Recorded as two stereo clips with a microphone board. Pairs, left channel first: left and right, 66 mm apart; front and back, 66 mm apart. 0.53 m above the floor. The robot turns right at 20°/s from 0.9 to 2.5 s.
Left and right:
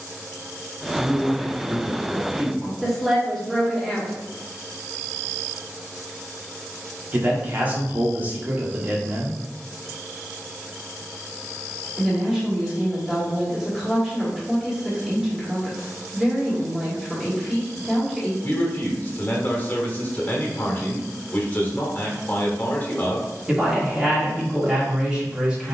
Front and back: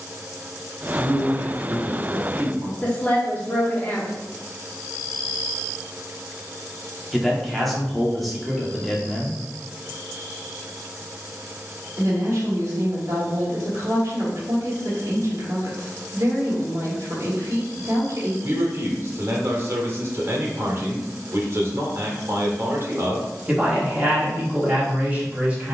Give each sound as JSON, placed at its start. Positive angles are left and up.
{"t": 1.0, "sound": "a man speaking", "azimuth_deg": 180, "distance_m": 1.8}
{"t": 2.8, "sound": "a woman speaking", "azimuth_deg": 0, "distance_m": 0.9}
{"t": 7.1, "sound": "a man speaking", "azimuth_deg": -90, "distance_m": 1.0}
{"t": 12.0, "sound": "a woman speaking", "azimuth_deg": -170, "distance_m": 1.6}
{"t": 18.4, "sound": "a man speaking", "azimuth_deg": 145, "distance_m": 1.2}
{"t": 23.5, "sound": "a man speaking", "azimuth_deg": -145, "distance_m": 1.4}